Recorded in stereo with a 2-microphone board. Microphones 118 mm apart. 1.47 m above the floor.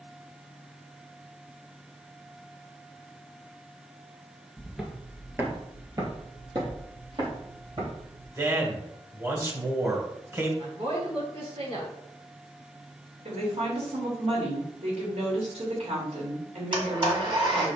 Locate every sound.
4.6 s footsteps: centre (ahead or behind), 1.6 m; by 8.3 s 50° right (ahead or behind), 4.5 m
8.4 s a man speaking: 25° right (ahead or behind), 1.8 m
10.6 s a woman speaking: 60° right (ahead or behind), 3.5 m
13.2 s a woman speaking: 75° right (ahead or behind), 3 m
16.7 s a blender: 45° right (ahead or behind), 2 m